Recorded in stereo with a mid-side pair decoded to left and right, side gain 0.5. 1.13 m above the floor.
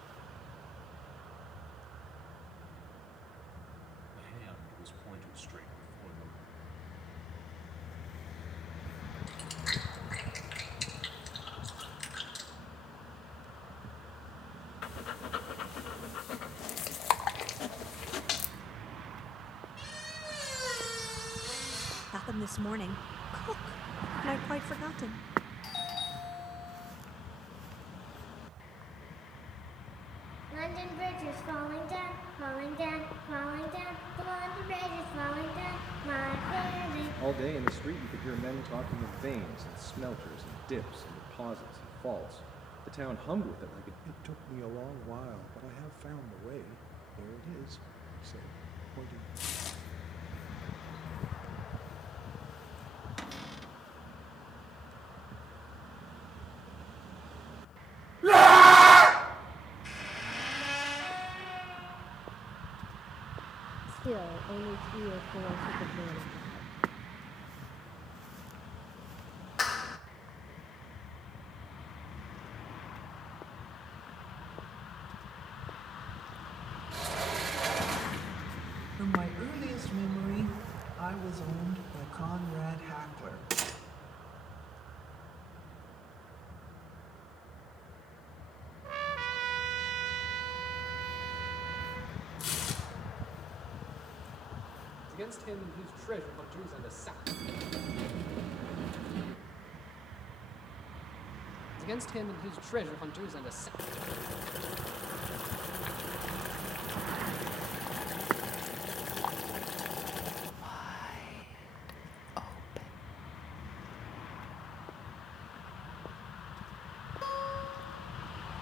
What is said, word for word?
The hand was pointed straight before them. Happened this morning. Cook. And I'd quite forgotten. London Bridge is falling down, falling down, falling down. The London Bridge is falling down, my baby. All day in the street you could hear men talking of veins and smelters and dips and deposits and faults. The town hummed with it like it. It took me a long while, but I have found the way. There it is, he said, pointing. Still, only three or four took advantage. From my earliest memory, I was owned by Conrad Hackler. Against him and his treasure hunters and a sack. It's against him and his treasure hunters and a sack.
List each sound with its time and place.
4.1 s a man speaking: 40° right, 3 m
9.3 s chewing: 30° left, 4 m
14.8 s breathing: 65° left, 0.8 m
19.8 s a squeak: 15° left, 10 m
22.1 s a woman speaking: straight ahead, 0.8 m
25.6 s a doorbell: 55° left, 1.6 m
30.5 s singing: 20° right, 3.5 m
37.2 s a man speaking: 25° right, 1.1 m
44.0 s a man speaking: 60° right, 0.8 m
49.4 s tearing paper: 65° left, 1.4 m
53.2 s a cupboard door: straight ahead, 1.4 m
58.2 s a scream: 30° right, 2.5 m
59.8 s a squeak: 20° left, 5 m
63.9 s a woman speaking: 10° left, 0.7 m
69.6 s a clap: 40° left, 1.2 m
76.9 s a sliding door: 35° right, 1.4 m
79.0 s a woman speaking: 25° right, 3.5 m
83.5 s a gunshot: 45° right, 1.3 m
88.8 s a trumpet: 70° right, 1.0 m
92.4 s tearing paper: 70° left, 2.5 m
95.1 s a man speaking: 5° left, 3.5 m
97.3 s a bell: 65° right, 1.0 m
101.8 s a man speaking: 25° left, 1.1 m
103.8 s boiling: 35° left, 0.6 m
110.6 s whispering: 35° left, 0.7 m
117.2 s a guitar: 60° left, 5.5 m